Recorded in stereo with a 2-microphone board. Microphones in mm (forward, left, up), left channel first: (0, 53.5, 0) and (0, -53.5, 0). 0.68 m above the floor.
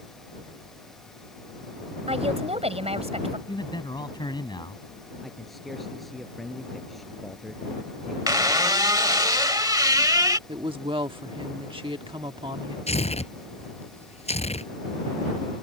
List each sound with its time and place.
2.1 s a woman speaking: 75° right (ahead or behind)
3.5 s a man speaking: 45° left (ahead or behind)
5.2 s a man speaking: centre (ahead or behind)
8.3 s a squeak: 35° right (ahead or behind)
10.5 s a woman speaking: 55° right (ahead or behind)
12.9 s tearing paper: 75° left (ahead or behind)